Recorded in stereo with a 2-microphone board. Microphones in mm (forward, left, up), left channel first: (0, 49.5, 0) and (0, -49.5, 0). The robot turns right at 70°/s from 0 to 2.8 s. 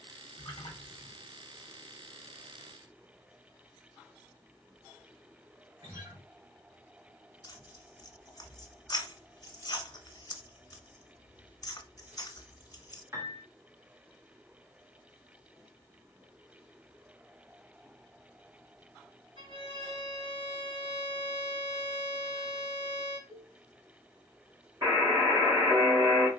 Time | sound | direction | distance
0.4 | a splash | 90° left | 1.8 m
5.8 | a guitar | 40° right (ahead or behind) | 2 m
7.4 | tearing paper | 40° left (ahead or behind) | 0.8 m
13.1 | a piano | 30° right (ahead or behind) | 1.2 m
19.4 | a violin | 65° right (ahead or behind) | 1.9 m
23.3 | a cowbell | 55° right (ahead or behind) | 2 m
24.8 | a buzzer | 45° right (ahead or behind) | 2 m